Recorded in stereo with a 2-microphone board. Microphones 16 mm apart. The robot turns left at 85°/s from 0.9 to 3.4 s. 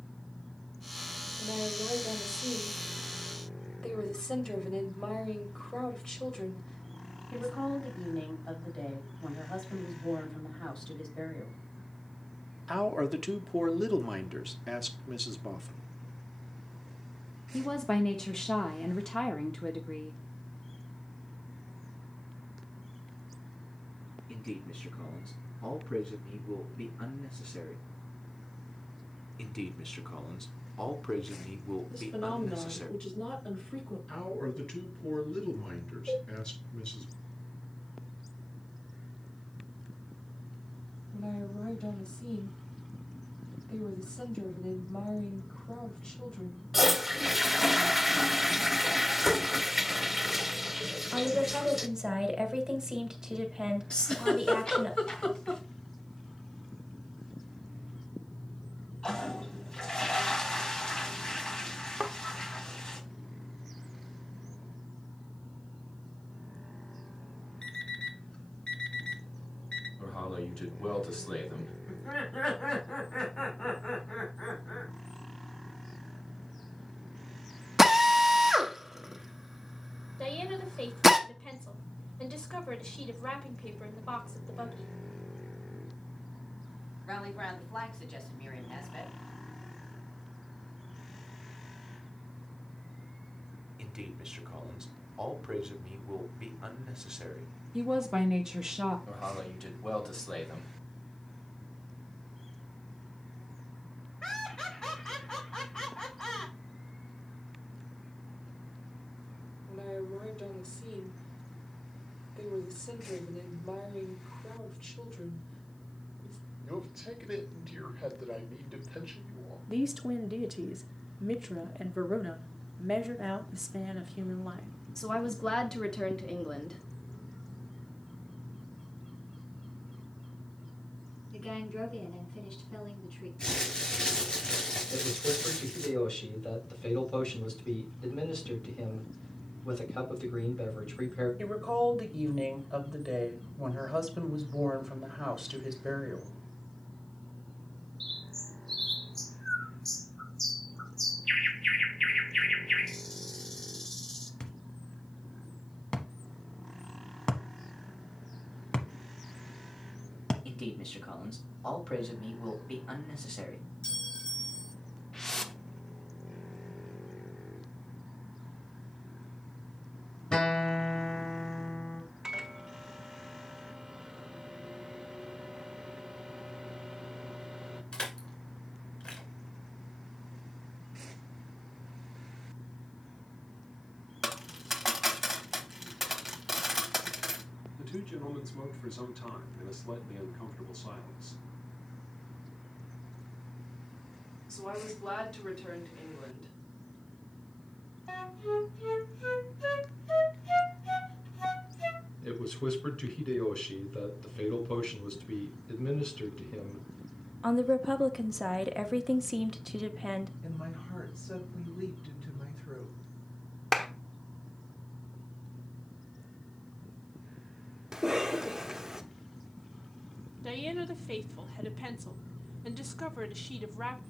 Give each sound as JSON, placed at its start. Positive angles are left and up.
{"t": 1.4, "sound": "a woman speaking", "azimuth_deg": -135, "distance_m": 2.5}
{"t": 7.3, "sound": "a woman speaking", "side_deg": 70, "distance_m": 4.0}
{"t": 12.7, "sound": "a man speaking", "side_deg": 0, "distance_m": 0.8}
{"t": 17.5, "sound": "a woman speaking", "side_deg": 35, "distance_m": 0.8}
{"t": 24.3, "sound": "a man speaking", "side_deg": 80, "distance_m": 5.0}
{"t": 29.4, "sound": "a man speaking", "side_deg": 30, "distance_m": 1.3}
{"t": 31.9, "sound": "a woman speaking", "side_deg": 80, "distance_m": 6.0}
{"t": 34.1, "sound": "a man speaking", "side_deg": 75, "distance_m": 5.0}
{"t": 36.1, "sound": "a cowbell", "side_deg": 45, "distance_m": 1.8}
{"t": 41.1, "sound": "a woman speaking", "side_deg": 75, "distance_m": 4.0}
{"t": 46.7, "sound": "a toilet flushing", "side_deg": -10, "distance_m": 0.6}
{"t": 51.1, "sound": "a woman speaking", "side_deg": -45, "distance_m": 1.5}
{"t": 53.9, "sound": "a giggle", "side_deg": 75, "distance_m": 1.9}
{"t": 59.0, "sound": "a toilet flushing", "side_deg": 55, "distance_m": 1.4}
{"t": 62.0, "sound": "a thud", "side_deg": -45, "distance_m": 0.7}
{"t": 67.6, "sound": "an alarm clock", "side_deg": 85, "distance_m": 1.0}
{"t": 70.0, "sound": "a man speaking", "side_deg": 75, "distance_m": 5.0}
{"t": 71.9, "sound": "laughter", "side_deg": 75, "distance_m": 3.0}
{"t": 77.8, "sound": "a drill", "side_deg": -20, "distance_m": 1.1}
{"t": 80.2, "sound": "a woman speaking", "side_deg": 65, "distance_m": 2.0}
{"t": 87.1, "sound": "a woman speaking", "side_deg": 75, "distance_m": 3.5}
{"t": 93.8, "sound": "a man speaking", "side_deg": -45, "distance_m": 1.4}
{"t": 97.7, "sound": "a woman speaking", "side_deg": -30, "distance_m": 1.0}
{"t": 99.1, "sound": "a man speaking", "side_deg": 45, "distance_m": 3.0}
{"t": 104.2, "sound": "laughter", "side_deg": 55, "distance_m": 3.0}
{"t": 109.7, "sound": "a woman speaking", "side_deg": 50, "distance_m": 3.0}
{"t": 116.7, "sound": "a man speaking", "side_deg": -10, "distance_m": 1.7}
{"t": 119.7, "sound": "a woman speaking", "side_deg": -20, "distance_m": 0.9}
{"t": 125.0, "sound": "a woman speaking", "side_deg": 35, "distance_m": 0.7}
{"t": 131.3, "sound": "a woman speaking", "side_deg": 80, "distance_m": 5.5}
{"t": 133.4, "sound": "crumpling", "side_deg": 70, "distance_m": 4.5}
{"t": 134.9, "sound": "a man speaking", "side_deg": 70, "distance_m": 3.5}
{"t": 141.4, "sound": "a woman speaking", "side_deg": -25, "distance_m": 2.0}
{"t": 148.0, "sound": "a bird", "side_deg": 25, "distance_m": 1.0}
{"t": 154.4, "sound": "a thud", "side_deg": 65, "distance_m": 0.8}
{"t": 160.4, "sound": "a man speaking", "side_deg": 60, "distance_m": 2.5}
{"t": 163.8, "sound": "a clink", "side_deg": 85, "distance_m": 4.5}
{"t": 165.1, "sound": "a whoosh", "side_deg": 30, "distance_m": 0.9}
{"t": 170.3, "sound": "a guitar", "side_deg": 80, "distance_m": 4.5}
{"t": 172.2, "sound": "a microwave", "side_deg": -40, "distance_m": 0.9}
{"t": 177.9, "sound": "crushing", "side_deg": 90, "distance_m": 2.5}
{"t": 184.2, "sound": "a dropped coin", "side_deg": -15, "distance_m": 1.1}
{"t": 187.8, "sound": "a man speaking", "side_deg": 65, "distance_m": 3.0}
{"t": 194.5, "sound": "a woman speaking", "side_deg": 65, "distance_m": 3.0}
{"t": 198.1, "sound": "a flute", "side_deg": 35, "distance_m": 1.3}
{"t": 202.2, "sound": "a man speaking", "side_deg": 65, "distance_m": 3.0}
{"t": 207.4, "sound": "a woman speaking", "side_deg": -20, "distance_m": 0.7}
{"t": 210.4, "sound": "a woman speaking", "side_deg": 80, "distance_m": 5.5}
{"t": 213.7, "sound": "a clap", "side_deg": 20, "distance_m": 1.0}
{"t": 217.9, "sound": "a cough", "side_deg": -40, "distance_m": 1.1}
{"t": 220.4, "sound": "a woman speaking", "side_deg": 0, "distance_m": 0.7}